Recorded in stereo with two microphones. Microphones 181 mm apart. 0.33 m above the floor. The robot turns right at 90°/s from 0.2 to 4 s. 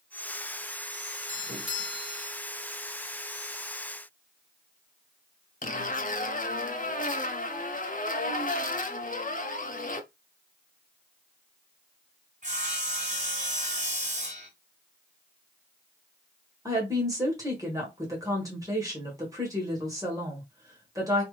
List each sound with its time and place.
1.3 s a doorbell: 70° left, 2.5 m; by 2.4 s 170° left, 2.5 m
5.6 s a zipper: 50° left (ahead or behind), 0.6 m
12.4 s sawing: 45° right (ahead or behind), 1.4 m
16.6 s a woman speaking: 20° right (ahead or behind), 1.4 m